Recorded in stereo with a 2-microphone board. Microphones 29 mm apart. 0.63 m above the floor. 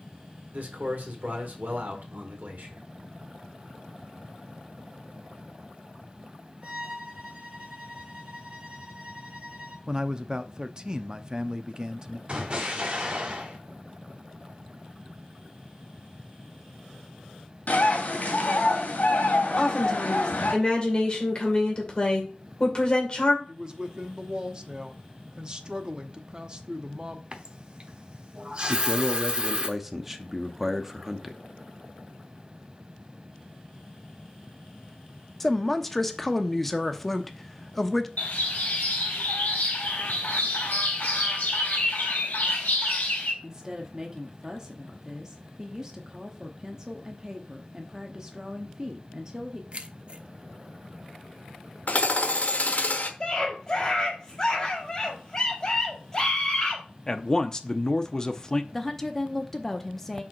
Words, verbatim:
This course has brought us well out on the glacier. When I was about thirteen, my family began to make... Oftentimes, imagination coming into play would present charm. He was within the walls now and struggling to pass through the mob. The general resident license should be required for hunting. Some monstrous calumnies are afloat, of which... Instead of making a fuss about this, he used to call for pencil and paper and practice drawing feet until he... At once, the north was aflame. The hunter then looked about him, saying,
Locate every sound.
0.5 s a man speaking: 65° right (ahead or behind), 2 m
6.6 s a violin: 40° right (ahead or behind), 1.9 m
9.9 s a man speaking: 25° right (ahead or behind), 0.5 m
12.3 s an explosion: 40° right (ahead or behind), 1.9 m
17.7 s a bird: 60° left (ahead or behind), 2 m
19.5 s a woman speaking: 30° left (ahead or behind), 2.5 m
23.5 s a woman speaking: 30° right (ahead or behind), 0.8 m
27.3 s a running tap: 40° right (ahead or behind), 0.9 m
28.7 s a man speaking: 10° right (ahead or behind), 0.8 m
35.4 s a man speaking: 15° left (ahead or behind), 0.9 m
38.2 s a bird: 65° left (ahead or behind), 4 m
43.4 s a woman speaking: 20° right (ahead or behind), 1.0 m
49.7 s keys jangling: 45° right (ahead or behind), 0.8 m
51.9 s hammering: 70° left (ahead or behind), 0.9 m
53.2 s a scream: 20° left (ahead or behind), 4.5 m
57.1 s a man speaking: 25° left (ahead or behind), 0.7 m
58.7 s a woman speaking: 15° left (ahead or behind), 0.7 m